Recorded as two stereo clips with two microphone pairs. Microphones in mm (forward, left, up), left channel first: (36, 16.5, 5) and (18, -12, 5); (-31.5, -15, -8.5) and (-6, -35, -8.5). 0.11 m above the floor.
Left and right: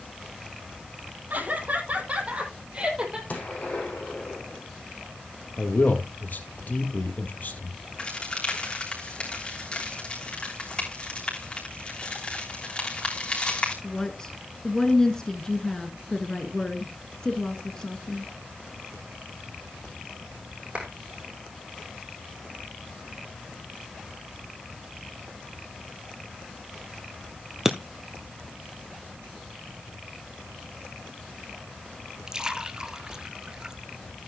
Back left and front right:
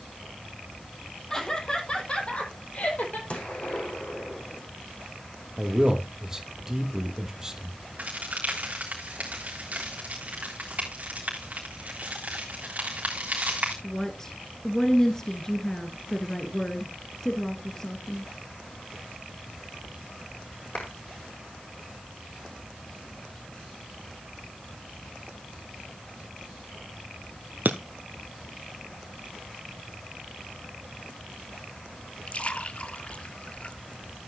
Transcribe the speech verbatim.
I will. It's deeply interesting. What, what an instinct you have for the right word, said Walter softly.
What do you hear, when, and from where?
1.3 s laughter: 145° right, 3.5 m; by 3.2 s 175° left, 5 m
3.3 s a gunshot: 95° left, 5.5 m
5.6 s a man speaking: 30° left, 2.5 m
8.0 s a crack: straight ahead, 3.5 m
13.8 s a woman speaking: 90° left, 1.6 m
20.8 s a clap: 175° right, 5.5 m
27.6 s breaking glass: 45° right, 1.1 m
32.3 s a splash: 175° left, 0.9 m